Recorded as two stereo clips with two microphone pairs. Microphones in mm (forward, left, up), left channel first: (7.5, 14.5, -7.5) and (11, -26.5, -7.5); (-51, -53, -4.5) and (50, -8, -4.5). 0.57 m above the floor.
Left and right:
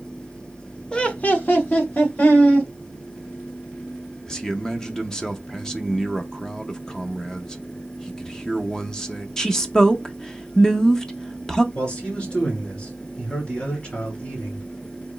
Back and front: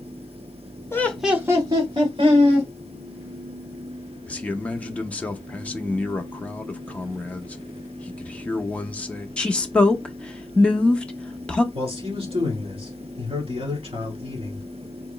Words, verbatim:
As he imagined himself passing near a crowd of comrades, he could hear one say, "She spoke, moved, puffed." Whilst he was doing this, he heard the other child eating.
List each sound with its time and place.
0.9 s laughter: 155° left, 0.8 m; by 2.7 s 55° left, 2.5 m
4.3 s a man speaking: 150° left, 0.6 m
9.4 s a woman speaking: 145° left, 0.6 m
11.7 s a man speaking: 45° left, 2 m